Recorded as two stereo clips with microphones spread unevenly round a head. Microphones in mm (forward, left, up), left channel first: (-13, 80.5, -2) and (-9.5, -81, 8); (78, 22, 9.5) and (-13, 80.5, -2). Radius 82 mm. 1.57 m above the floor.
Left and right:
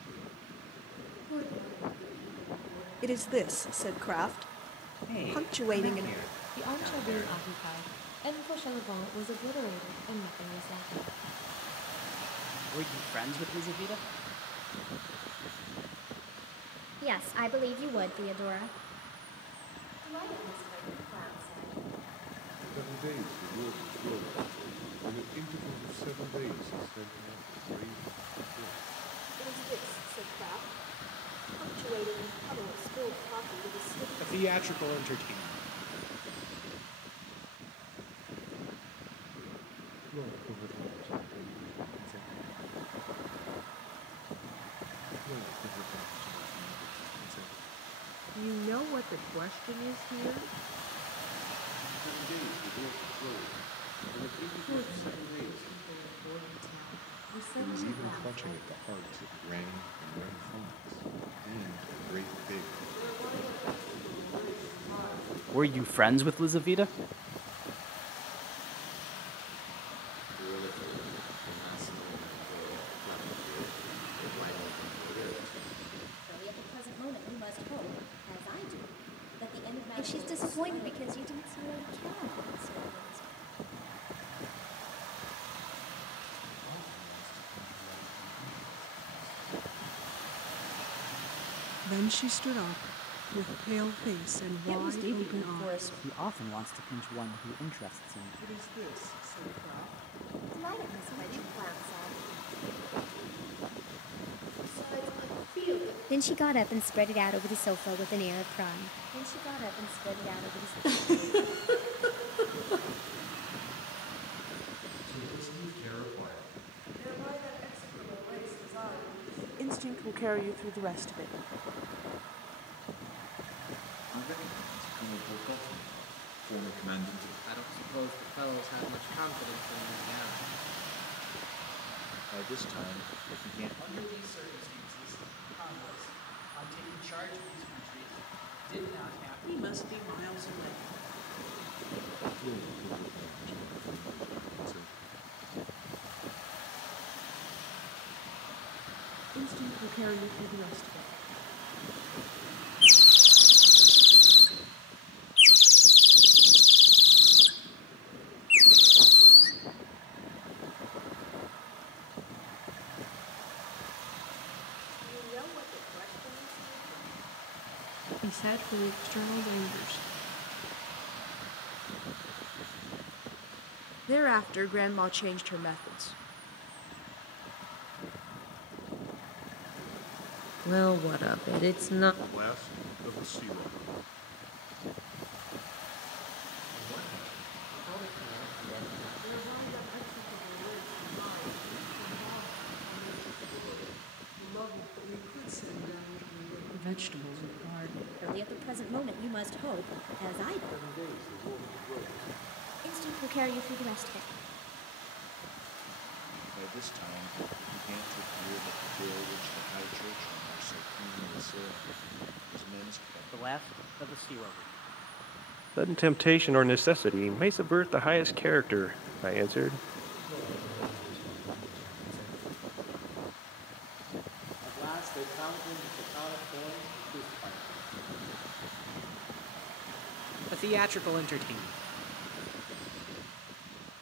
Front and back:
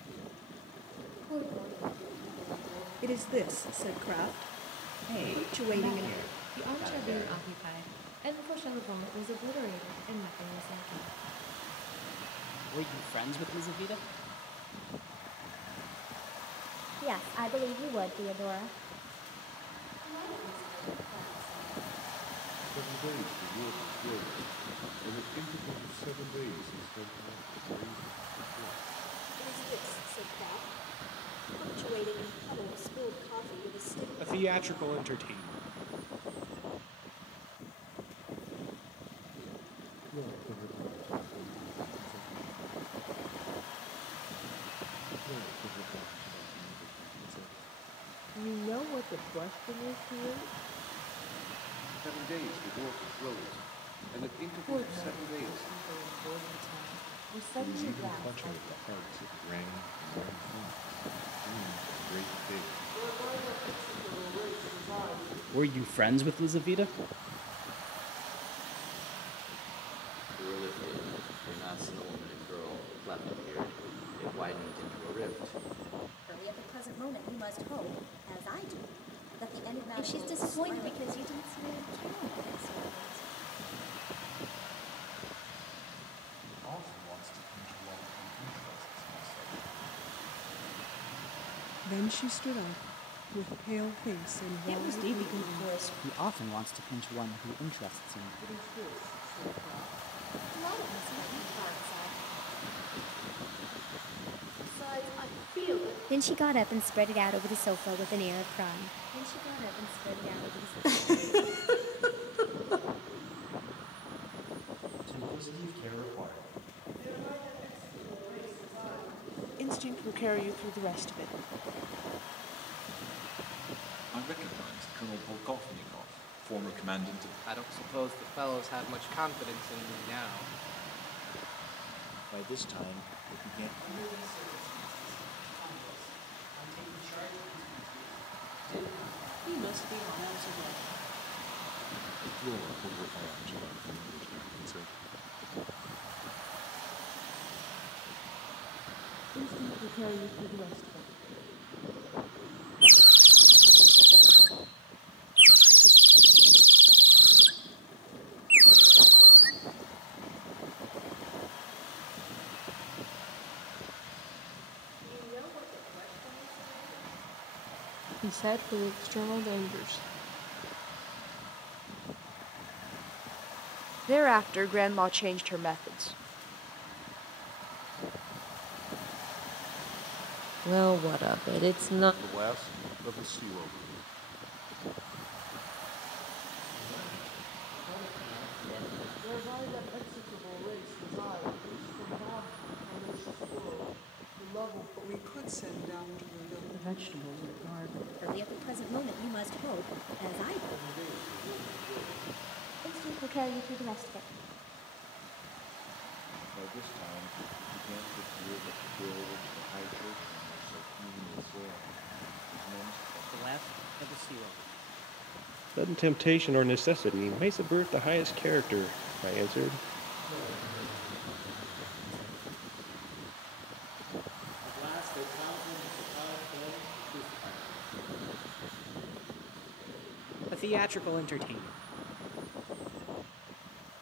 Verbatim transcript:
It is this, said Kraft, hey, punctuating an ear. The armchair being occupied, and Fauchelevent was obliterated, and nothing was like it. Were you friends with Lizaveta? Yes, I believe you would, Theodora. Seven days the work is good, and an interval of seven days is spent enough to breathe and forget. It is this, said Kraft, punctuating the puddle of spilled coffee with a stick. A theatrical entertainment. Lord, the river is not going to be consecutive. Lord, the river is not going to be consecutive. You know what the question is here? Seven days the door is closed, and an interval of seven days. It was even clutching at the hearts of Granny and Young Fox, and the great pig. Were you friends with Lizaveta? And she's disappointed because you didn't see her count. So then she stood up with a pale face and wide open eyes. He often wants to pinch one who interests him. It is this, said God. Delighted Miss Peggy, Besides, I feel it. Then she got up and spread it out over the sofa with an air of pride. Then she got up and spread it out over the sofa. Instinct will carry you through the rest of it. I recognize Colonel Polkovnikov, former commandant of... I don't suppose the fellows have much confidence in me now. By this time, he began... Under these circumstances, Congress, on taking charge of these countries, did not have... We must be miles away. Instinct will carry you through the rest of it. He said for the external dangers. Thereafter, Grandma changed her methods. Well, what of it? It's not... The last of the sea road. We could send down to the vegetables or garden. Early at the present moment, you must hope, as I do. Instinct will carry you through the rest of it. By this time, it began to appear that the bill which the High Church so clean the soil was men's the last of the sea rover. Sudden temptation or necessity may subvert the highest character, I answered. At last they found him with the power of thorns to crucify him. A theatrical entertainment.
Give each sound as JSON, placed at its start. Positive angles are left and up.
{"t": 1.3, "sound": "a woman speaking", "azimuth_deg": 105, "distance_m": 4.5}
{"t": 3.0, "sound": "a woman speaking", "azimuth_deg": -175, "distance_m": 1.0}
{"t": 5.1, "sound": "a man speaking", "azimuth_deg": 130, "distance_m": 3.5}
{"t": 6.6, "sound": "a woman speaking", "azimuth_deg": 150, "distance_m": 2.0}
{"t": 12.7, "sound": "a man speaking", "azimuth_deg": 0, "distance_m": 1.1}
{"t": 17.0, "sound": "a woman speaking", "azimuth_deg": -130, "distance_m": 1.6}
{"t": 20.0, "sound": "a woman speaking", "azimuth_deg": 170, "distance_m": 8.5}
{"t": 22.8, "sound": "a man speaking", "azimuth_deg": -45, "distance_m": 2.0}
{"t": 29.4, "sound": "a woman speaking", "azimuth_deg": -10, "distance_m": 4.5}
{"t": 34.2, "sound": "a man speaking", "azimuth_deg": 135, "distance_m": 1.3}
{"t": 40.1, "sound": "a man speaking", "azimuth_deg": -40, "distance_m": 2.0}
{"t": 45.2, "sound": "a man speaking", "azimuth_deg": -60, "distance_m": 1.8}
{"t": 48.4, "sound": "a woman speaking", "azimuth_deg": -100, "distance_m": 0.8}
{"t": 52.0, "sound": "a man speaking", "azimuth_deg": 65, "distance_m": 3.0}
{"t": 54.7, "sound": "a woman speaking", "azimuth_deg": 95, "distance_m": 3.5}
{"t": 57.6, "sound": "a man speaking", "azimuth_deg": -40, "distance_m": 2.0}
{"t": 62.9, "sound": "a woman speaking", "azimuth_deg": 75, "distance_m": 5.5}
{"t": 65.5, "sound": "a man speaking", "azimuth_deg": -170, "distance_m": 0.6}
{"t": 70.4, "sound": "a man speaking", "azimuth_deg": 65, "distance_m": 3.5}
{"t": 76.3, "sound": "a woman speaking", "azimuth_deg": 25, "distance_m": 4.0}
{"t": 80.0, "sound": "a woman speaking", "azimuth_deg": 0, "distance_m": 4.0}
{"t": 86.5, "sound": "a man speaking", "azimuth_deg": 60, "distance_m": 8.5}
{"t": 91.8, "sound": "a woman speaking", "azimuth_deg": -65, "distance_m": 0.5}
{"t": 94.7, "sound": "a woman speaking", "azimuth_deg": -15, "distance_m": 2.5}
{"t": 96.0, "sound": "a man speaking", "azimuth_deg": 15, "distance_m": 0.6}
{"t": 98.4, "sound": "a woman speaking", "azimuth_deg": -140, "distance_m": 3.5}
{"t": 100.5, "sound": "a woman speaking", "azimuth_deg": 15, "distance_m": 2.0}
{"t": 104.6, "sound": "a woman speaking", "azimuth_deg": 45, "distance_m": 6.5}
{"t": 106.1, "sound": "a woman speaking", "azimuth_deg": 135, "distance_m": 0.5}
{"t": 109.1, "sound": "a woman speaking", "azimuth_deg": 165, "distance_m": 2.5}
{"t": 110.8, "sound": "a giggle", "azimuth_deg": 25, "distance_m": 2.5}
{"t": 115.1, "sound": "a man speaking", "azimuth_deg": 105, "distance_m": 9.0}
{"t": 117.0, "sound": "a woman speaking", "azimuth_deg": -165, "distance_m": 9.5}
{"t": 119.6, "sound": "a woman speaking", "azimuth_deg": -10, "distance_m": 1.0}
{"t": 124.1, "sound": "a man speaking", "azimuth_deg": 60, "distance_m": 3.5}
{"t": 127.5, "sound": "a man speaking", "azimuth_deg": 60, "distance_m": 1.9}
{"t": 132.3, "sound": "a man speaking", "azimuth_deg": 5, "distance_m": 1.4}
{"t": 133.8, "sound": "a man speaking", "azimuth_deg": 175, "distance_m": 9.0}
{"t": 139.5, "sound": "a woman speaking", "azimuth_deg": 105, "distance_m": 3.5}
{"t": 142.4, "sound": "a man speaking", "azimuth_deg": 60, "distance_m": 1.6}
{"t": 149.3, "sound": "a woman speaking", "azimuth_deg": -105, "distance_m": 2.0}
{"t": 152.8, "sound": "a bird", "azimuth_deg": 80, "distance_m": 0.7}
{"t": 165.0, "sound": "a woman speaking", "azimuth_deg": -170, "distance_m": 6.5}
{"t": 168.2, "sound": "a woman speaking", "azimuth_deg": 90, "distance_m": 1.1}
{"t": 174.1, "sound": "a woman speaking", "azimuth_deg": 65, "distance_m": 0.6}
{"t": 180.7, "sound": "a woman speaking", "azimuth_deg": 105, "distance_m": 0.6}
{"t": 182.2, "sound": "a man speaking", "azimuth_deg": 95, "distance_m": 1.3}
{"t": 186.7, "sound": "a man speaking", "azimuth_deg": 165, "distance_m": 7.0}
{"t": 189.2, "sound": "a woman speaking", "azimuth_deg": 100, "distance_m": 3.0}
{"t": 195.0, "sound": "a woman speaking", "azimuth_deg": 55, "distance_m": 5.0}
{"t": 196.7, "sound": "a woman speaking", "azimuth_deg": -130, "distance_m": 2.0}
{"t": 198.2, "sound": "a woman speaking", "azimuth_deg": -40, "distance_m": 1.1}
{"t": 200.7, "sound": "a man speaking", "azimuth_deg": 160, "distance_m": 4.5}
{"t": 202.8, "sound": "a woman speaking", "azimuth_deg": -125, "distance_m": 2.5}
{"t": 206.6, "sound": "a man speaking", "azimuth_deg": -130, "distance_m": 2.0}
{"t": 213.3, "sound": "a man speaking", "azimuth_deg": 175, "distance_m": 0.7}
{"t": 215.8, "sound": "a man speaking", "azimuth_deg": -165, "distance_m": 0.5}
{"t": 220.3, "sound": "a man speaking", "azimuth_deg": 155, "distance_m": 8.0}
{"t": 224.6, "sound": "a man speaking", "azimuth_deg": 160, "distance_m": 3.5}
{"t": 230.5, "sound": "a man speaking", "azimuth_deg": -55, "distance_m": 0.8}